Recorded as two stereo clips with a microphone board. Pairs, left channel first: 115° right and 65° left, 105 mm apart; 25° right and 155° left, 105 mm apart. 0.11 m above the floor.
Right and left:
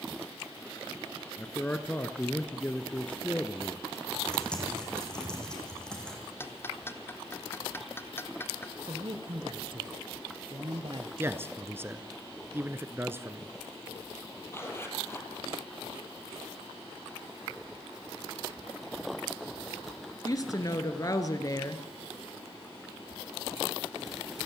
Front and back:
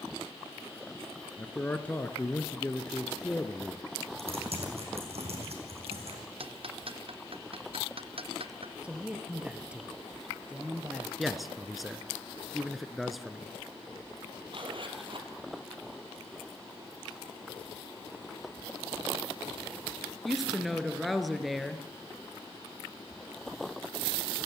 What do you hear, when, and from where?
1.4 s a man speaking: 60° right, 1.1 m
4.2 s typing on a keyboard: 165° left, 5 m
6.4 s ticking: straight behind, 1.0 m
8.8 s a man speaking: 80° left, 2.0 m
11.2 s a man speaking: 70° left, 1.1 m
14.5 s a zipper: 175° right, 2.5 m
20.2 s a woman speaking: 115° right, 1.6 m